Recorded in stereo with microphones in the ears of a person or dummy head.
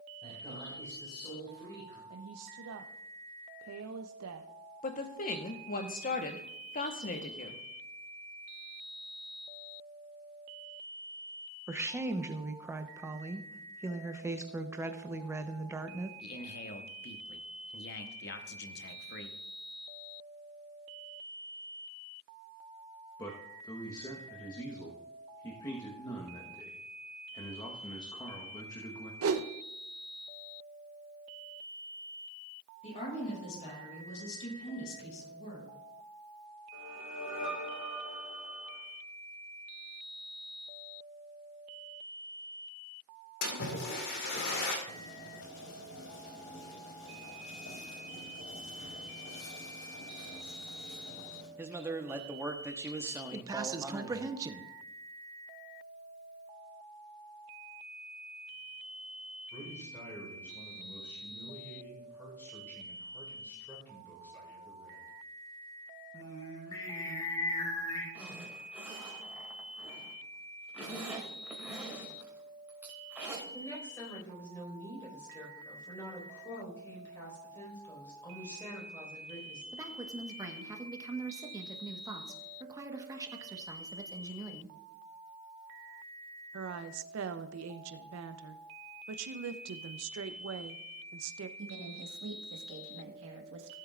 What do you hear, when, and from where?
0.2 s a man speaking: 15° left (ahead or behind), 4 m
2.1 s a woman speaking: 85° right, 0.7 m
4.8 s a woman speaking: 45° left (ahead or behind), 1.1 m
11.7 s a woman speaking: 10° right (ahead or behind), 0.8 m
16.2 s a man speaking: 50° left (ahead or behind), 0.9 m
23.2 s a man speaking: 20° left (ahead or behind), 1.2 m
29.2 s a whoosh: 75° right (ahead or behind), 0.8 m
32.8 s a woman speaking: 40° left (ahead or behind), 6 m
36.7 s a whoosh: 75° left (ahead or behind), 4.5 m
43.4 s a splash: 65° left (ahead or behind), 1.8 m
44.9 s boiling: 65° left (ahead or behind), 4 m
51.6 s a man speaking: 5° right (ahead or behind), 0.9 m
53.3 s a man speaking: 20° right (ahead or behind), 0.7 m
59.5 s a man speaking: 10° left (ahead or behind), 5.5 m
66.1 s singing: 25° left (ahead or behind), 2.5 m
68.2 s a zipper: centre (ahead or behind), 2 m
73.5 s a woman speaking: 15° left (ahead or behind), 4.5 m
79.7 s a woman speaking: 20° right (ahead or behind), 1.2 m
86.5 s a woman speaking: 65° right (ahead or behind), 0.7 m
91.6 s a woman speaking: 65° right (ahead or behind), 1.5 m